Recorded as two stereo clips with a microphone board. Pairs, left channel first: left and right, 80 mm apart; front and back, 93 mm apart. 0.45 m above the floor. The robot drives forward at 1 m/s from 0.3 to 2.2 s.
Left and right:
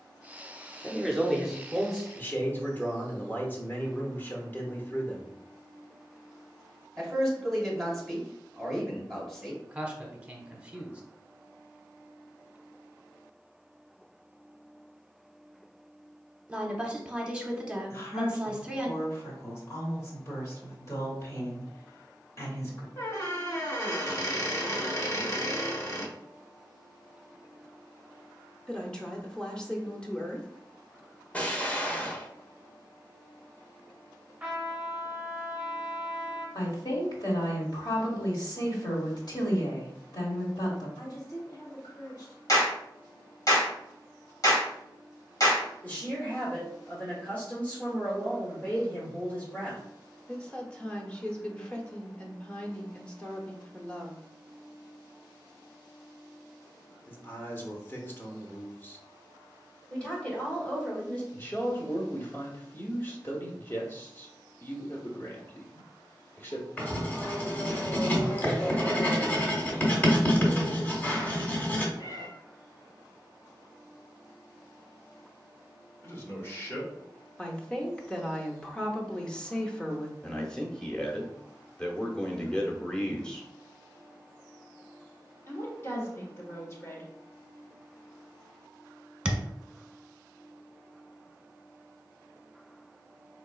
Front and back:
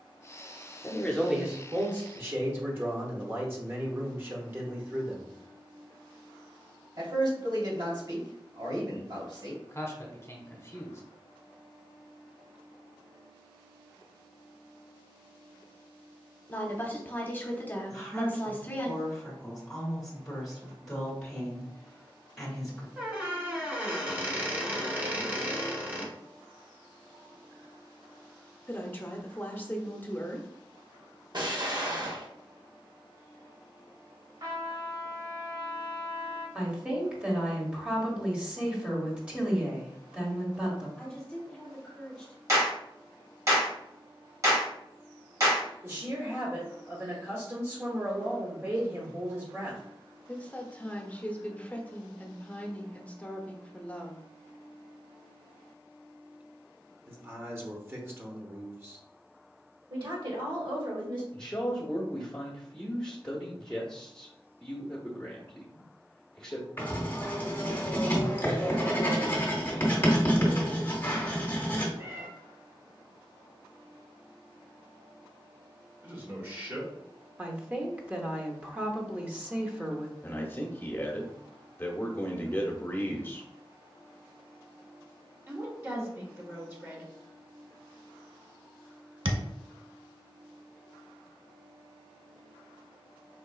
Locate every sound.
0.8 s a man speaking: straight ahead, 0.8 m; by 2.0 s straight behind, 1.0 m
2.1 s a man speaking: 130° left, 1.0 m; by 5.3 s 135° left, 1.0 m
7.0 s a man speaking: straight behind, 2 m
9.6 s a man speaking: 25° right, 0.9 m
16.5 s a woman speaking: 30° right, 0.9 m
17.9 s a woman speaking: 85° left, 1.6 m
23.0 s a squeak: 115° left, 0.9 m
28.7 s a woman speaking: 25° left, 0.7 m
31.3 s an explosion: 160° left, 0.7 m
34.4 s a trumpet: 165° right, 1.7 m
36.5 s a woman speaking: 105° left, 1.6 m
41.0 s a woman speaking: 80° left, 1.9 m
42.5 s a clap: 130° left, 1.8 m
45.8 s a woman speaking: 140° left, 1.3 m
50.3 s a woman speaking: 40° left, 0.8 m
57.1 s a man speaking: 135° left, 0.9 m
59.9 s a woman speaking: 165° left, 1.8 m
61.3 s a man speaking: 75° left, 0.9 m
66.8 s writing: 50° left, 1.2 m
72.0 s a cat meowing: 120° left, 1.2 m
76.0 s a man speaking: 125° left, 1.4 m
77.4 s a woman speaking: 145° left, 0.7 m
80.2 s a man speaking: 25° left, 0.7 m
85.5 s a woman speaking: 125° left, 1.5 m
89.2 s a thud: 165° right, 0.8 m